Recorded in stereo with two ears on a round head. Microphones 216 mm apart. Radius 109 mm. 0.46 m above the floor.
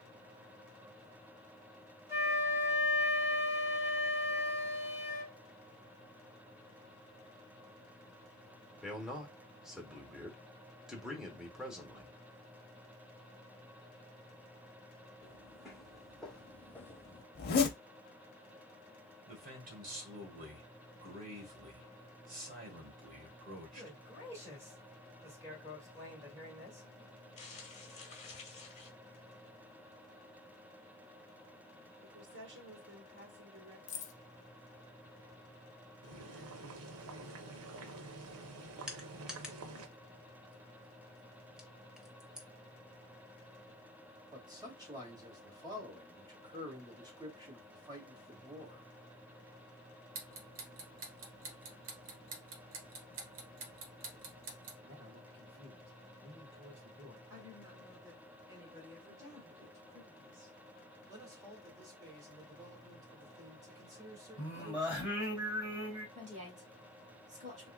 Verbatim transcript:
"Fail not," said Bluebeard, "to bring it me presently." The phantom slowly, gravely, silently approached. Good gracious! The Scarecrow exclaimed at hearing this. The procession was then passing directly. But such lines as the following, which occur in the description of the fight with the boar, twenty-eight. Scotch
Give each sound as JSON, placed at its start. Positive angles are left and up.
{"t": 2.1, "sound": "a flute", "side_deg": -10, "distance_m": 2.0}
{"t": 8.8, "sound": "a man speaking", "side_deg": 0, "distance_m": 0.9}
{"t": 15.2, "sound": "footsteps", "side_deg": -5, "distance_m": 1.5}
{"t": 17.4, "sound": "a zipper", "side_deg": 40, "distance_m": 0.6}
{"t": 19.3, "sound": "a man speaking", "side_deg": -35, "distance_m": 1.9}
{"t": 23.7, "sound": "a man speaking", "side_deg": -10, "distance_m": 2.5}
{"t": 27.4, "sound": "crumpling", "side_deg": 30, "distance_m": 1.2}
{"t": 32.0, "sound": "a woman speaking", "side_deg": -50, "distance_m": 1.1}
{"t": 33.9, "sound": "keys jangling", "side_deg": 30, "distance_m": 0.5}
{"t": 36.0, "sound": "boiling", "side_deg": -65, "distance_m": 0.5}
{"t": 38.9, "sound": "crushing", "side_deg": -5, "distance_m": 0.5}
{"t": 44.3, "sound": "a man speaking", "side_deg": -20, "distance_m": 1.9}
{"t": 50.1, "sound": "ticking", "side_deg": -75, "distance_m": 1.2}
{"t": 54.8, "sound": "a man speaking", "side_deg": -25, "distance_m": 1.1}
{"t": 57.3, "sound": "a woman speaking", "side_deg": -10, "distance_m": 1.5}
{"t": 61.1, "sound": "a man speaking", "side_deg": -15, "distance_m": 1.5}
{"t": 64.4, "sound": "singing", "side_deg": -5, "distance_m": 2.5}
{"t": 66.2, "sound": "a woman speaking", "side_deg": -30, "distance_m": 1.3}